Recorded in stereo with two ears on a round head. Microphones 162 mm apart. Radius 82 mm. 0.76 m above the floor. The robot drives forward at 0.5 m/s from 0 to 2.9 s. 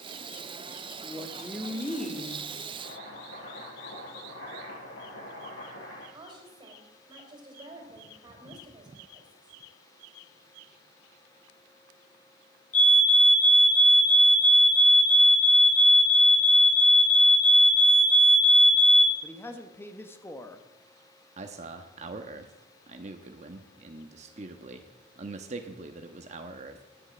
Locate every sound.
1.0 s a woman speaking: centre (ahead or behind), 1.3 m
2.8 s boiling: 75° left (ahead or behind), 7.5 m
6.1 s a woman speaking: 25° right (ahead or behind), 3 m
12.7 s a fire alarm: 40° left (ahead or behind), 2.5 m
19.2 s a man speaking: 15° left (ahead or behind), 1.0 m
21.4 s a man speaking: 35° right (ahead or behind), 0.8 m